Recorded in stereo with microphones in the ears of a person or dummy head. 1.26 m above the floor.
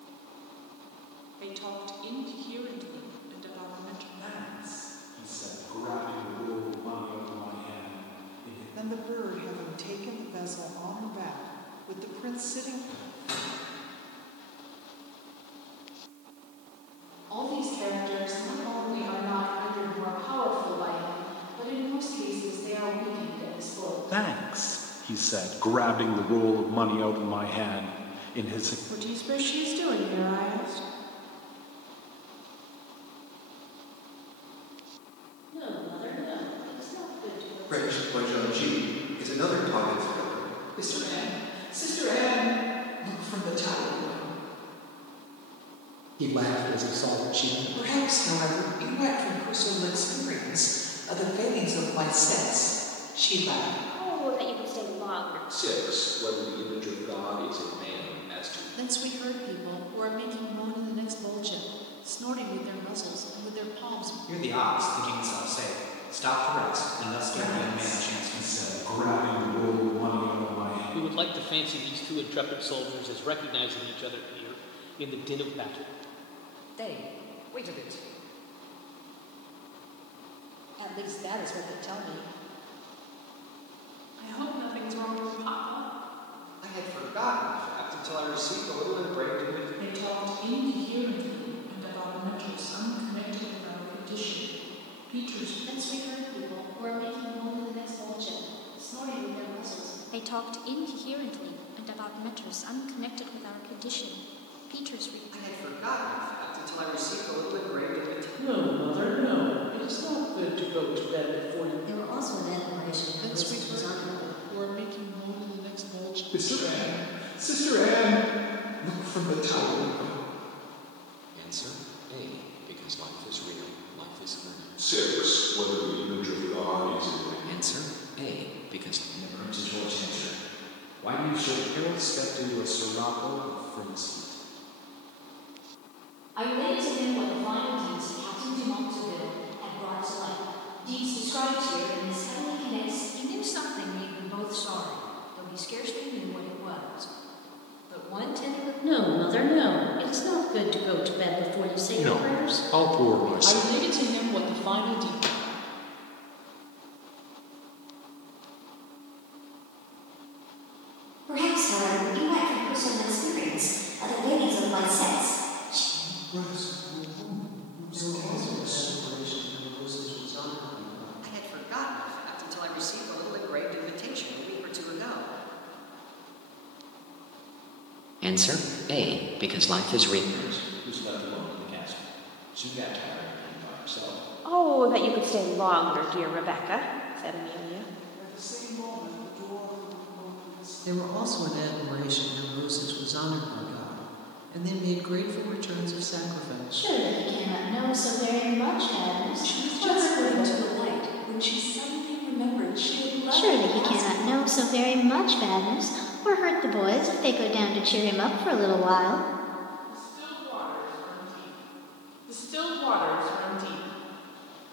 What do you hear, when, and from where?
1.4 s a woman speaking: 60° right (ahead or behind), 1.3 m
4.2 s a man speaking: 35° left (ahead or behind), 3 m
8.8 s a woman speaking: 40° right (ahead or behind), 0.6 m
12.9 s a drawer: 45° left (ahead or behind), 3.5 m
17.3 s a woman speaking: 15° right (ahead or behind), 2.5 m
24.1 s a man speaking: 10° left (ahead or behind), 0.6 m
28.9 s a woman speaking: 55° right (ahead or behind), 0.8 m
35.5 s a woman speaking: 65° left (ahead or behind), 3 m
37.7 s a man speaking: 65° left (ahead or behind), 2.5 m
40.8 s a man speaking: 25° left (ahead or behind), 2.5 m
46.2 s a man speaking: 70° right (ahead or behind), 0.8 m
47.8 s a woman speaking: 50° left (ahead or behind), 3 m
53.9 s a woman speaking: 5° right (ahead or behind), 1.4 m
55.5 s a man speaking: 5° right (ahead or behind), 1.2 m
58.8 s a woman speaking: 65° right (ahead or behind), 0.9 m
64.3 s a man speaking: 35° left (ahead or behind), 1.7 m
67.3 s a man speaking: 65° left (ahead or behind), 3.5 m
70.9 s a man speaking: 30° left (ahead or behind), 0.8 m
76.8 s a man speaking: 15° left (ahead or behind), 0.8 m
80.8 s a woman speaking: 20° right (ahead or behind), 0.6 m
84.2 s a woman speaking: 75° right (ahead or behind), 1.5 m
86.6 s a man speaking: 15° right (ahead or behind), 1.3 m
89.8 s a woman speaking: 65° right (ahead or behind), 1.8 m
95.6 s a woman speaking: 5° right (ahead or behind), 2.5 m
100.1 s a woman speaking: 75° left (ahead or behind), 0.8 m
105.3 s a man speaking: 75° right (ahead or behind), 1.9 m
108.4 s a woman speaking: 20° right (ahead or behind), 1.8 m
111.9 s a woman speaking: 80° left, 2 m
113.2 s a woman speaking: 55° right (ahead or behind), 1.0 m
116.3 s a man speaking: 55° left (ahead or behind), 1.0 m
121.3 s a man speaking: 25° right (ahead or behind), 1.3 m
124.8 s a man speaking: 15° left (ahead or behind), 2.5 m
127.5 s a man speaking: 55° left (ahead or behind), 1.2 m
129.1 s a man speaking: 55° left (ahead or behind), 1.1 m
131.7 s a man speaking: 50° left (ahead or behind), 0.9 m
136.4 s a woman speaking: 5° right (ahead or behind), 2 m
143.1 s a woman speaking: 50° left (ahead or behind), 1.9 m
148.8 s a woman speaking: 55° left (ahead or behind), 1.5 m
152.0 s a man speaking: 40° left (ahead or behind), 0.9 m
153.4 s a woman speaking: 30° right (ahead or behind), 1.1 m
155.2 s a gunshot: 40° left (ahead or behind), 0.7 m
161.3 s a woman speaking: 15° right (ahead or behind), 3.5 m
165.9 s a man speaking: 50° left (ahead or behind), 3 m
167.9 s a woman speaking: 75° left (ahead or behind), 3 m
171.2 s a man speaking: 70° right (ahead or behind), 1.3 m
178.2 s a man speaking: 5° right (ahead or behind), 0.7 m
180.3 s a man speaking: 45° right (ahead or behind), 1.2 m
184.4 s a woman speaking: 5° right (ahead or behind), 0.6 m
188.2 s a woman speaking: 30° left (ahead or behind), 1.8 m
190.8 s a woman speaking: 70° right (ahead or behind), 0.8 m
196.7 s a woman speaking: 30° left (ahead or behind), 2 m
199.4 s a woman speaking: 50° left (ahead or behind), 2.5 m
203.3 s a woman speaking: centre (ahead or behind), 1.0 m
209.9 s a woman speaking: 25° right (ahead or behind), 2.5 m
212.3 s a woman speaking: 55° left (ahead or behind), 1.6 m